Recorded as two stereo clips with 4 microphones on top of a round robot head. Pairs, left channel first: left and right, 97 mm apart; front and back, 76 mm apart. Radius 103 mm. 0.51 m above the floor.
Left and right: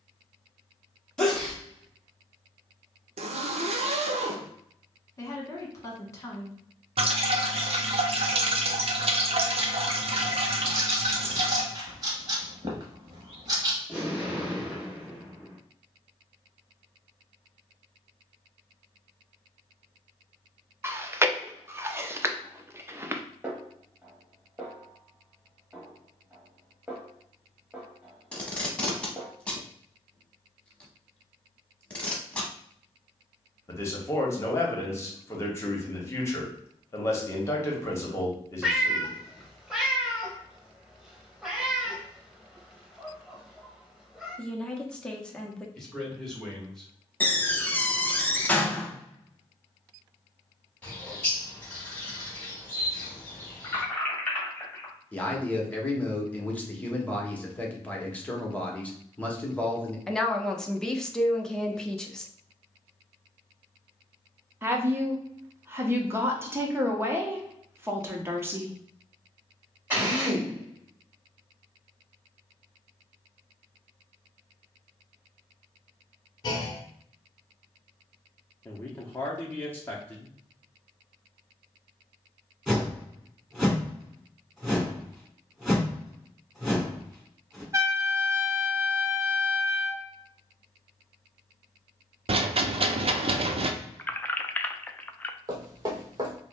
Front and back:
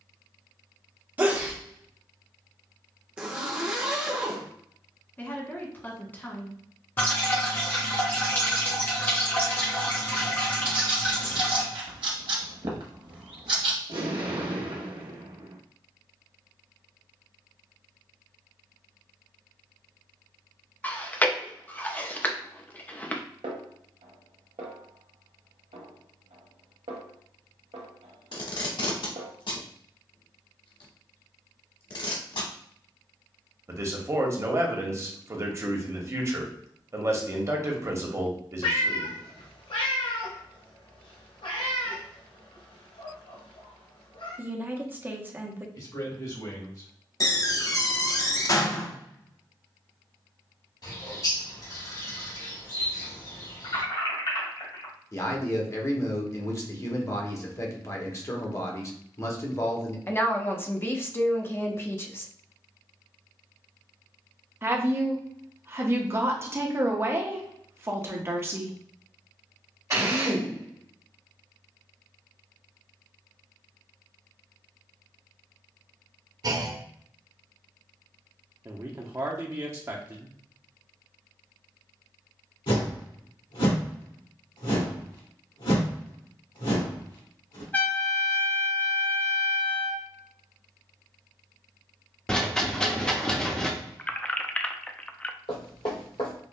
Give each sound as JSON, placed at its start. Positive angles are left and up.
{"t": 1.2, "sound": "a sneeze", "azimuth_deg": 165, "distance_m": 1.2}
{"t": 3.2, "sound": "a zipper", "azimuth_deg": -100, "distance_m": 0.5}
{"t": 5.2, "sound": "a woman speaking", "azimuth_deg": 55, "distance_m": 1.5}
{"t": 7.0, "sound": "dripping", "azimuth_deg": -65, "distance_m": 0.7}
{"t": 10.7, "sound": "a bird", "azimuth_deg": -150, "distance_m": 0.7}
{"t": 13.9, "sound": "an explosion", "azimuth_deg": -170, "distance_m": 1.0}
{"t": 20.8, "sound": "chewing", "azimuth_deg": -45, "distance_m": 0.6}
{"t": 23.4, "sound": "a snare drum", "azimuth_deg": -170, "distance_m": 0.5}
{"t": 28.3, "sound": "tape being pulled", "azimuth_deg": 10, "distance_m": 1.1}
{"t": 33.7, "sound": "a man speaking", "azimuth_deg": 145, "distance_m": 1.2}
{"t": 38.6, "sound": "a cat meowing", "azimuth_deg": -5, "distance_m": 1.0}
{"t": 44.4, "sound": "a woman speaking", "azimuth_deg": 160, "distance_m": 0.8}
{"t": 45.8, "sound": "a man speaking", "azimuth_deg": 5, "distance_m": 1.9}
{"t": 47.2, "sound": "a door slam", "azimuth_deg": 20, "distance_m": 0.8}
{"t": 50.8, "sound": "a bird", "azimuth_deg": 15, "distance_m": 2.0}
{"t": 53.6, "sound": "keys jangling", "azimuth_deg": 15, "distance_m": 1.9}
{"t": 55.1, "sound": "a man speaking", "azimuth_deg": 20, "distance_m": 1.2}
{"t": 60.1, "sound": "a woman speaking", "azimuth_deg": 10, "distance_m": 0.7}
{"t": 64.6, "sound": "a woman speaking", "azimuth_deg": -140, "distance_m": 0.8}
{"t": 69.9, "sound": "a drill", "azimuth_deg": -150, "distance_m": 1.9}
{"t": 76.4, "sound": "a clunk", "azimuth_deg": 140, "distance_m": 0.5}
{"t": 78.7, "sound": "a man speaking", "azimuth_deg": 145, "distance_m": 0.8}
{"t": 82.7, "sound": "a whoosh", "azimuth_deg": 0, "distance_m": 2.0}
{"t": 87.7, "sound": "a trumpet", "azimuth_deg": -50, "distance_m": 1.1}
{"t": 92.3, "sound": "a rattle", "azimuth_deg": -80, "distance_m": 0.5}
{"t": 94.0, "sound": "keys jangling", "azimuth_deg": 50, "distance_m": 0.5}
{"t": 95.5, "sound": "footsteps", "azimuth_deg": -35, "distance_m": 1.0}